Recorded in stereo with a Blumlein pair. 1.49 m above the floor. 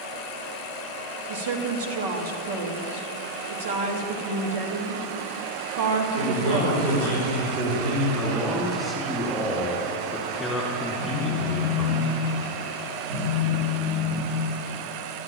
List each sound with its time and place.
1.3 s a woman speaking: 55° right, 2.5 m
6.2 s a man speaking: 50° right, 6 m
8.2 s a man speaking: 10° left, 4 m
11.0 s a phone buzzing: 60° right, 5.5 m